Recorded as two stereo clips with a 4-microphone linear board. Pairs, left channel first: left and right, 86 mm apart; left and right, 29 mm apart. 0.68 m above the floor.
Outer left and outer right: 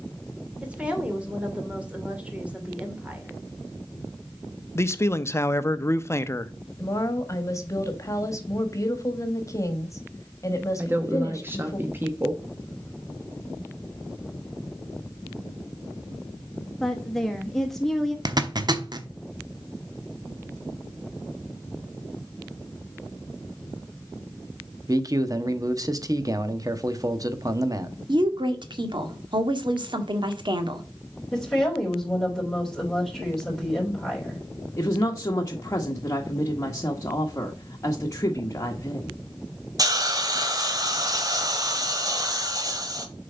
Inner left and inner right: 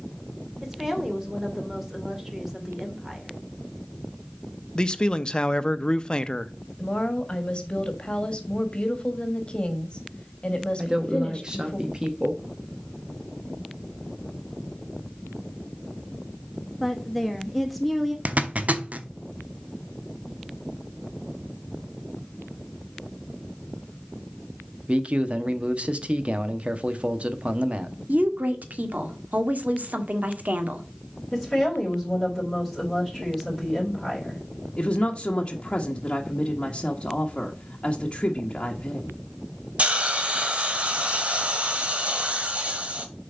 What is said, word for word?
His family was one of the most illustrious of the empire. These feelings, however, grew fainter. Tomorrow I must build a palace more beautiful than the king's, and it must I be don't like shoppy before... people. But there, it's merely... Rikyū then removes his tea gown and carefully folds it upon the mat. You great people always lose something by scandal. His family was one of the most illustrious of the empire. It was not so much a present that I permitted myself to offer as the tribute I paid.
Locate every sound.
0.6 s a woman speaking: 15° right (ahead or behind), 2.0 m
4.8 s a man speaking: 30° left (ahead or behind), 0.5 m
6.8 s a woman speaking: 35° left (ahead or behind), 1.4 m
10.8 s a woman speaking: 25° right (ahead or behind), 0.9 m
16.8 s a woman speaking: 5° left (ahead or behind), 1.0 m
18.2 s a zipper: 55° right (ahead or behind), 0.8 m
24.9 s a man speaking: 40° right (ahead or behind), 0.8 m
28.1 s a woman speaking: 65° right (ahead or behind), 1.3 m
31.3 s a woman speaking: centre (ahead or behind), 3 m
34.8 s a woman speaking: 35° left (ahead or behind), 1.0 m
39.8 s a hiss: 45° right (ahead or behind), 1.3 m